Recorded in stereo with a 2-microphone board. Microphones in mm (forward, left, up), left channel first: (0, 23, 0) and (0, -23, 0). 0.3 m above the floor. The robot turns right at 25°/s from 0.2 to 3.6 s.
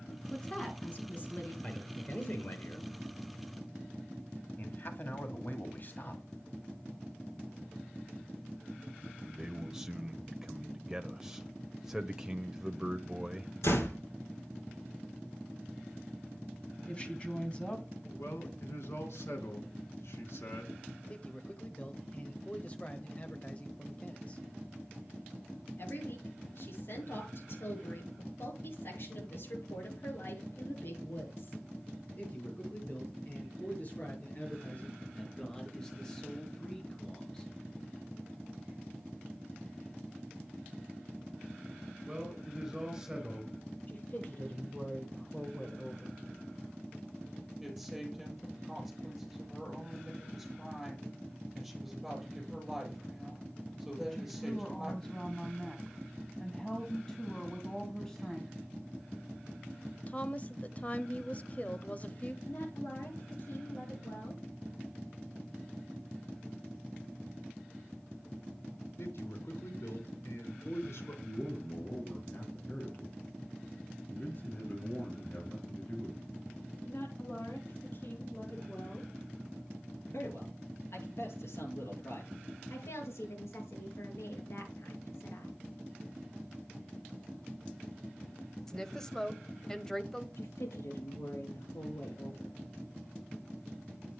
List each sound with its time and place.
0.3 s a woman speaking: 15° left, 3.5 m; by 1.5 s 45° left, 3.5 m
1.6 s a man speaking: 30° left, 4 m; by 2.9 s 60° left, 4 m
4.6 s a man speaking: 45° left (ahead or behind), 2.0 m
9.3 s a man speaking: 15° right (ahead or behind), 0.9 m
13.6 s a door slam: 75° left (ahead or behind), 5 m
16.9 s a woman speaking: 25° left (ahead or behind), 3 m
18.2 s a man speaking: 70° left (ahead or behind), 3.5 m
21.1 s a man speaking: 30° left (ahead or behind), 1.2 m
25.8 s a woman speaking: 55° left (ahead or behind), 8 m
32.2 s a man speaking: 35° left (ahead or behind), 6 m
35.1 s a man speaking: 15° left (ahead or behind), 5 m
42.1 s a man speaking: 15° right (ahead or behind), 3.5 m
43.9 s a woman speaking: 40° left (ahead or behind), 9.5 m
47.6 s a woman speaking: centre (ahead or behind), 7 m
54.1 s a woman speaking: 10° left (ahead or behind), 2.0 m
60.1 s a woman speaking: 30° left (ahead or behind), 1.0 m
62.4 s a woman speaking: 40° left (ahead or behind), 10 m
69.0 s a man speaking: 70° left (ahead or behind), 3.5 m
71.2 s a man speaking: 45° left (ahead or behind), 5.5 m
76.8 s a woman speaking: 50° left (ahead or behind), 9 m
80.1 s a man speaking: 70° left (ahead or behind), 7.5 m
82.7 s a woman speaking: 75° left (ahead or behind), 5.5 m
88.7 s a woman speaking: 10° left (ahead or behind), 1.4 m
90.4 s a woman speaking: 75° left (ahead or behind), 5.5 m